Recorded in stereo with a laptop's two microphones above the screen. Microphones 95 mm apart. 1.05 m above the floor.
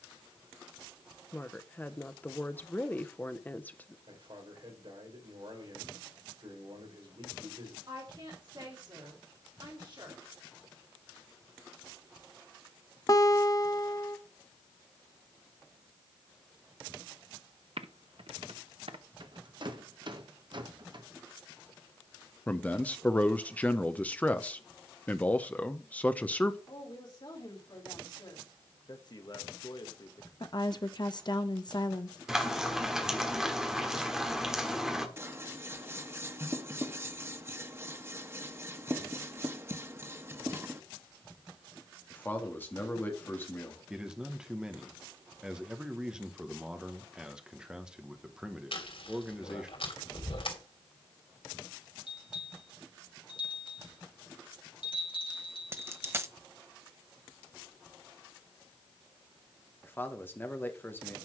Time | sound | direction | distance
1.3 | a woman speaking | 20° left (ahead or behind) | 0.7 m
4.1 | a man speaking | 60° right (ahead or behind) | 3.5 m
7.9 | a woman speaking | 50° right (ahead or behind) | 3 m
13.1 | a guitar | 35° left (ahead or behind) | 0.7 m
17.8 | typing on a keyboard | 80° right | 0.7 m
19.2 | a rattle | 55° right (ahead or behind) | 1.1 m
22.5 | a man speaking | 15° left (ahead or behind) | 0.5 m
26.7 | a woman speaking | 50° left (ahead or behind) | 3.5 m
28.9 | a man speaking | 50° left (ahead or behind) | 1.3 m
30.4 | a woman speaking | 50° left (ahead or behind) | 0.8 m
32.3 | frying | 5° right (ahead or behind) | 1.1 m
35.2 | scissors | 25° right (ahead or behind) | 1.0 m
42.1 | a man speaking | 20° left (ahead or behind) | 1.7 m
43.9 | a man speaking | 10° right (ahead or behind) | 0.9 m
48.7 | chewing | 70° left (ahead or behind) | 3 m
52.1 | a bell | 60° left (ahead or behind) | 2.5 m
55.7 | a dropped coin | 25° right (ahead or behind) | 1.0 m
59.8 | a man speaking | 20° left (ahead or behind) | 1.1 m